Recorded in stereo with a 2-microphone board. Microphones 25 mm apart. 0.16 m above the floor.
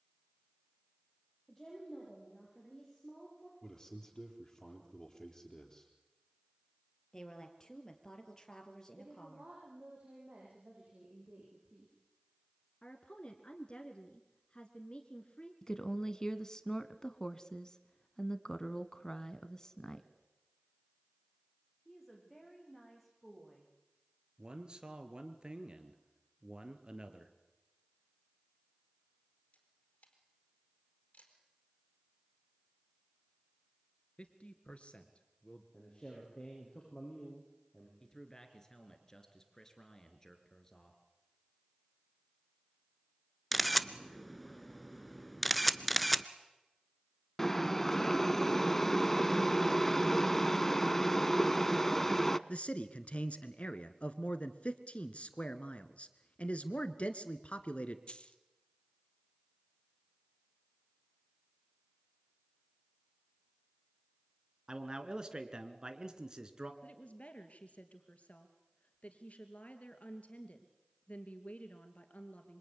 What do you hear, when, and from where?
1.5 s a woman speaking: 5° left (ahead or behind), 8 m
3.6 s a man speaking: 15° left (ahead or behind), 4 m
7.1 s a woman speaking: 20° left (ahead or behind), 3.5 m
8.9 s a woman speaking: 60° right (ahead or behind), 8 m
12.8 s a woman speaking: 40° left (ahead or behind), 1.9 m
15.6 s a woman speaking: 25° left (ahead or behind), 1.2 m
21.9 s a woman speaking: centre (ahead or behind), 9 m
24.4 s a man speaking: 40° right (ahead or behind), 3 m
29.5 s a camera shutter: 65° left (ahead or behind), 4.5 m
34.2 s a man speaking: 50° left (ahead or behind), 2.5 m
35.7 s a man speaking: 30° left (ahead or behind), 7.5 m
38.0 s a man speaking: 20° left (ahead or behind), 3 m
43.5 s a camera shutter: centre (ahead or behind), 0.9 m
47.4 s boiling: 10° left (ahead or behind), 0.6 m
52.5 s a man speaking: 55° left (ahead or behind), 1.8 m
58.1 s a dropped coin: 50° left (ahead or behind), 1.2 m
64.7 s a man speaking: 35° right (ahead or behind), 2.5 m
66.8 s a woman speaking: 65° left (ahead or behind), 3 m